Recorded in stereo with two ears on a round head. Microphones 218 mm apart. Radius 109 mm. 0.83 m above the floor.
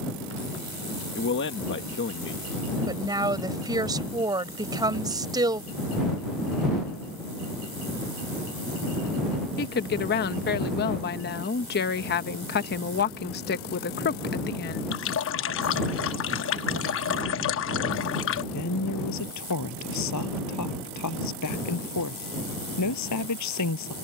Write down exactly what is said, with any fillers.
It will end by killing me. But now the fierce horde becomes still. He could get around fairly well by now, Jerry having cut him a walking stick with a crook at the end. Then there was a torrent of soft talk tossed back and forth. No savage sing-song.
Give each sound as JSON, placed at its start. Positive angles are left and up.
{"t": 1.1, "sound": "a man speaking", "side_deg": 45}
{"t": 2.9, "sound": "a woman speaking", "side_deg": -15}
{"t": 9.6, "sound": "a woman speaking", "side_deg": 40}
{"t": 14.9, "sound": "a running tap", "side_deg": 50}
{"t": 18.5, "sound": "a woman speaking", "side_deg": 70}